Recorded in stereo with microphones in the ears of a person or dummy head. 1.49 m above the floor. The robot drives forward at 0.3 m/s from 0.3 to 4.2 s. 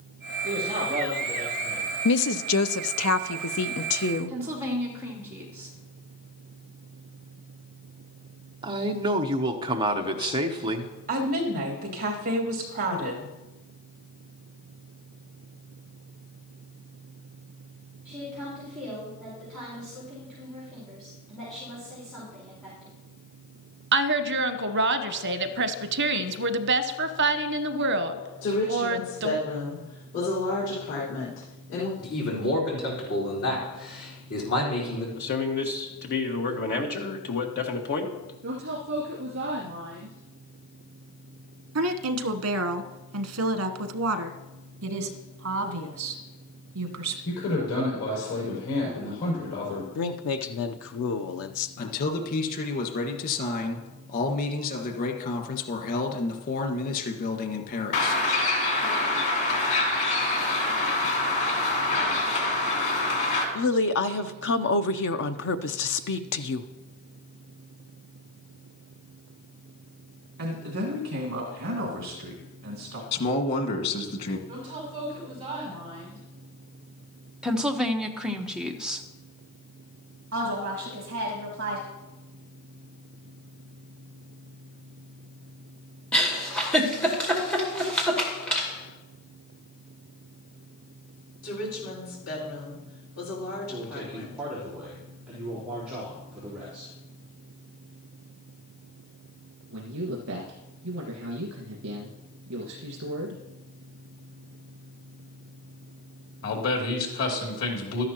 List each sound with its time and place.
0.4 s a man speaking: 25° right (ahead or behind), 2.5 m; by 1.9 s 20° right (ahead or behind), 3 m
2.0 s a woman speaking: 60° left (ahead or behind), 0.6 m; by 4.4 s 50° left (ahead or behind), 0.6 m
4.3 s a woman speaking: 10° right (ahead or behind), 3 m
8.6 s a man speaking: 25° right (ahead or behind), 0.8 m
11.1 s a woman speaking: 50° right (ahead or behind), 2.5 m
18.1 s a woman speaking: 5° left (ahead or behind), 4.5 m
23.9 s a woman speaking: 60° right (ahead or behind), 0.6 m
28.4 s a woman speaking: 85° left, 3.5 m
32.0 s a man speaking: 55° left (ahead or behind), 4.5 m
35.1 s a man speaking: 55° left (ahead or behind), 1.7 m
38.4 s a woman speaking: 70° right (ahead or behind), 2.5 m
41.8 s a woman speaking: 90° right, 0.9 m
44.8 s a woman speaking: 65° right (ahead or behind), 1.7 m
47.2 s a man speaking: 90° left, 5.5 m
50.0 s a man speaking: 75° left (ahead or behind), 0.7 m
51.8 s a man speaking: 50° left (ahead or behind), 1.5 m
57.9 s a bird: 70° left (ahead or behind), 4 m
63.5 s a woman speaking: 70° left (ahead or behind), 0.6 m
70.4 s a man speaking: 60° right (ahead or behind), 2.5 m
73.1 s a man speaking: 60° left (ahead or behind), 2 m
74.5 s a woman speaking: 25° right (ahead or behind), 5.5 m
77.4 s a woman speaking: 5° right (ahead or behind), 1.0 m
80.3 s a woman speaking: 60° right (ahead or behind), 2.0 m
86.1 s a giggle: 10° left (ahead or behind), 2 m
91.4 s a woman speaking: 55° left (ahead or behind), 4.5 m
93.7 s a man speaking: 5° right (ahead or behind), 3.5 m
99.7 s a man speaking: 75° right (ahead or behind), 1.6 m
106.4 s a man speaking: 80° left, 3 m